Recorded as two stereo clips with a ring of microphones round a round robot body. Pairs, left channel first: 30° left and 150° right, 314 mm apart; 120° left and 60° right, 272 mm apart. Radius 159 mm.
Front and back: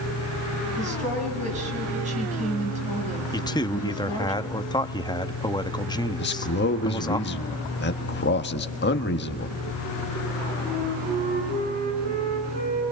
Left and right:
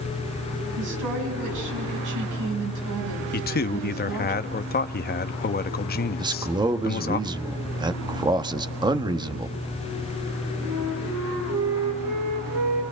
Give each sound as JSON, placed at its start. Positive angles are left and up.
{"t": 0.8, "sound": "a woman speaking", "azimuth_deg": -80, "distance_m": 5.0}
{"t": 3.3, "sound": "a man speaking", "azimuth_deg": 100, "distance_m": 0.6}
{"t": 6.2, "sound": "a man speaking", "azimuth_deg": 5, "distance_m": 1.2}
{"t": 10.6, "sound": "a flute", "azimuth_deg": -90, "distance_m": 5.5}